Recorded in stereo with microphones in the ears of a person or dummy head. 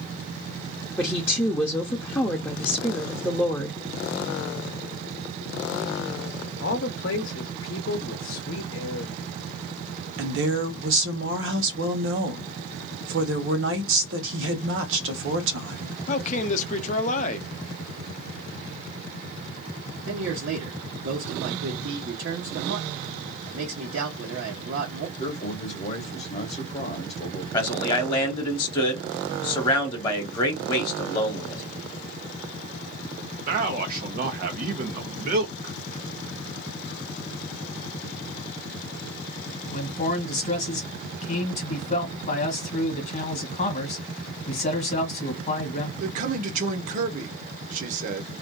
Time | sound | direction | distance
1.0 | a woman speaking | 10° left (ahead or behind) | 0.5 m
6.6 | a man speaking | 70° left (ahead or behind) | 0.6 m
10.2 | a woman speaking | 75° right (ahead or behind) | 0.9 m
16.1 | a man speaking | 50° left (ahead or behind) | 0.5 m
20.1 | a man speaking | 60° right (ahead or behind) | 1.0 m
25.2 | a man speaking | 35° left (ahead or behind) | 1.2 m
27.5 | a man speaking | 30° left (ahead or behind) | 0.9 m
33.5 | a man speaking | 50° right (ahead or behind) | 0.8 m
39.7 | a man speaking | 40° left (ahead or behind) | 1.4 m
46.0 | a man speaking | 45° right (ahead or behind) | 0.7 m